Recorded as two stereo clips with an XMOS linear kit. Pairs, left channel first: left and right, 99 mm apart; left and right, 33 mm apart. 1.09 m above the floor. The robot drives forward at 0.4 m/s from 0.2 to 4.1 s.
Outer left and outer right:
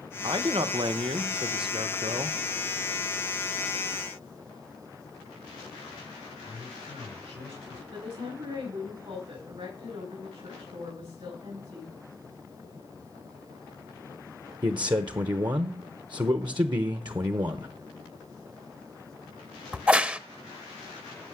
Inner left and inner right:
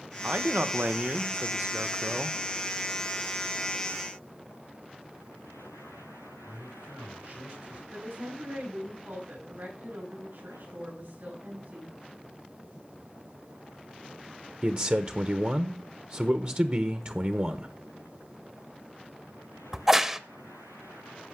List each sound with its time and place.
0.2 s a man speaking: 50° right (ahead or behind), 1.2 m
6.4 s a man speaking: 65° right (ahead or behind), 8 m
7.9 s a woman speaking: 70° right (ahead or behind), 6.5 m
14.6 s a man speaking: 45° right (ahead or behind), 0.8 m
19.7 s a crack: 15° right (ahead or behind), 0.6 m